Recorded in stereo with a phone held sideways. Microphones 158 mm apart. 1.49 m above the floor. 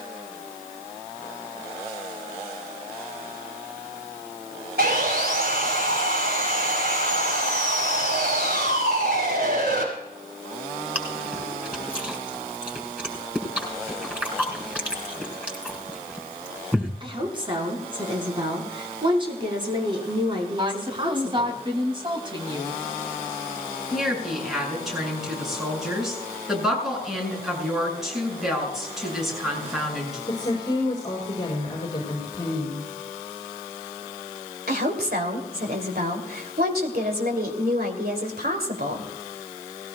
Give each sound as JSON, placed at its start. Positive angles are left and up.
{"t": 4.8, "sound": "sawing", "side_deg": -80, "distance_m": 5.5}
{"t": 10.9, "sound": "chewing", "side_deg": -10, "distance_m": 3.5}
{"t": 17.0, "sound": "a woman speaking", "side_deg": -30, "distance_m": 4.5}
{"t": 20.6, "sound": "a woman speaking", "side_deg": -30, "distance_m": 2.5}
{"t": 23.9, "sound": "a woman speaking", "side_deg": 0, "distance_m": 7.0}
{"t": 30.3, "sound": "a woman speaking", "side_deg": 25, "distance_m": 5.5}
{"t": 34.7, "sound": "a woman speaking", "side_deg": -75, "distance_m": 3.0}